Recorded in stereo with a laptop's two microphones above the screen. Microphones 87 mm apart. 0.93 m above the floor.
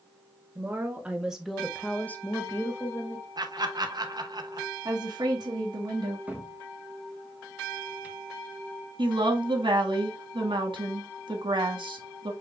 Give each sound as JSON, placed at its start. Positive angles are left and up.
{"t": 0.6, "sound": "a woman speaking", "side_deg": -25, "distance_m": 1.0}
{"t": 3.4, "sound": "laughter", "side_deg": -50, "distance_m": 0.8}
{"t": 4.8, "sound": "a woman speaking", "side_deg": -55, "distance_m": 1.0}
{"t": 6.3, "sound": "a cupboard door", "side_deg": -20, "distance_m": 0.7}
{"t": 9.0, "sound": "a woman speaking", "side_deg": -70, "distance_m": 1.2}